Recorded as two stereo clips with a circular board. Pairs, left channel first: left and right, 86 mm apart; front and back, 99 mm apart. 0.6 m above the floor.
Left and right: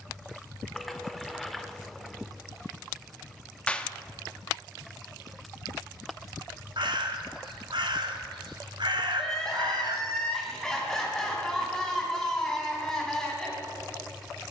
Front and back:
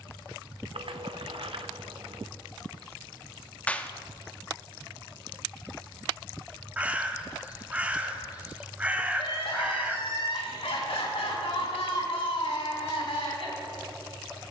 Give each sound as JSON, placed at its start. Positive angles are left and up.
{"t": 0.7, "sound": "a splash", "azimuth_deg": 180, "distance_m": 0.9}
{"t": 3.7, "sound": "a clap", "azimuth_deg": 45, "distance_m": 0.9}
{"t": 6.8, "sound": "a bird", "azimuth_deg": -105, "distance_m": 1.5}
{"t": 9.1, "sound": "crying", "azimuth_deg": 5, "distance_m": 4.5}